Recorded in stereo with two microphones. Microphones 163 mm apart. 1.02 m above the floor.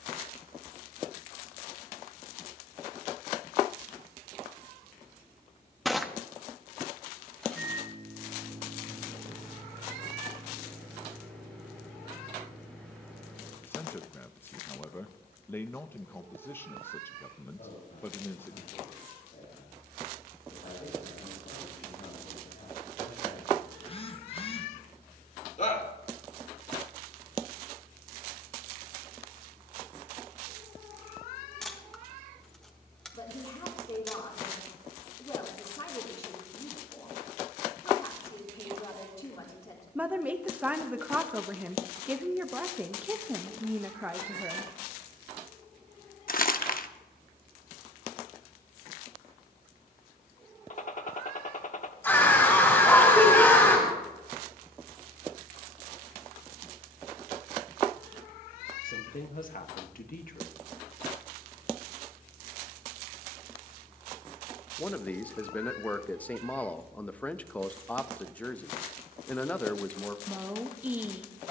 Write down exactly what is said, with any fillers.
The centre of gravity, however, lay not in composition of such a government, but in its execution. But he has stayed on and, well, decided it should be useful. Perhaps he has paid rather too much attention. Mother, make the sign of the cross over him. Give him your blessing. Kiss him, Nina cried to her. Something has happened to Dietrich. One of these has been at work at Saint Malo on the French coast opposite Jersey, and another was more Mo-E.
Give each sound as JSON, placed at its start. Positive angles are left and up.
{"t": 5.8, "sound": "crushing", "side_deg": 0, "distance_m": 0.9}
{"t": 7.4, "sound": "a microwave", "side_deg": 5, "distance_m": 7.5}
{"t": 13.6, "sound": "a man speaking", "side_deg": 15, "distance_m": 0.5}
{"t": 17.6, "sound": "a man speaking", "side_deg": 70, "distance_m": 7.5}
{"t": 23.7, "sound": "a phone buzzing", "side_deg": 35, "distance_m": 0.8}
{"t": 25.6, "sound": "a shout", "side_deg": 45, "distance_m": 2.5}
{"t": 31.6, "sound": "a camera shutter", "side_deg": 5, "distance_m": 1.6}
{"t": 33.1, "sound": "a woman speaking", "side_deg": 35, "distance_m": 3.0}
{"t": 40.0, "sound": "a woman speaking", "side_deg": -10, "distance_m": 0.8}
{"t": 46.3, "sound": "crumpling", "side_deg": 60, "distance_m": 0.8}
{"t": 50.7, "sound": "a gunshot", "side_deg": 50, "distance_m": 0.8}
{"t": 52.0, "sound": "a scream", "side_deg": 15, "distance_m": 3.0}
{"t": 58.8, "sound": "a woman speaking", "side_deg": 60, "distance_m": 1.3}
{"t": 64.8, "sound": "a man speaking", "side_deg": 10, "distance_m": 0.6}
{"t": 70.3, "sound": "a woman speaking", "side_deg": -10, "distance_m": 1.0}